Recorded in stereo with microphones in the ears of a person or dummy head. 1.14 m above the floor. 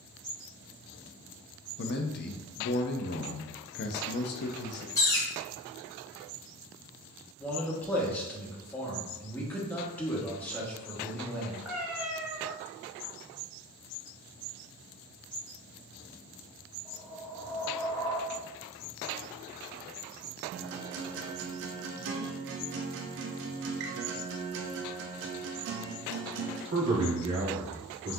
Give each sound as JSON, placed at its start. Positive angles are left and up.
{"t": 1.8, "sound": "a man speaking", "side_deg": 50, "distance_m": 0.6}
{"t": 5.0, "sound": "a bird", "side_deg": 20, "distance_m": 0.9}
{"t": 7.4, "sound": "a man speaking", "side_deg": 10, "distance_m": 1.1}
{"t": 11.7, "sound": "a cat meowing", "side_deg": -10, "distance_m": 0.7}
{"t": 16.9, "sound": "a whoosh", "side_deg": 20, "distance_m": 0.9}
{"t": 20.5, "sound": "a guitar", "side_deg": -60, "distance_m": 0.6}
{"t": 26.7, "sound": "a man speaking", "side_deg": -70, "distance_m": 1.8}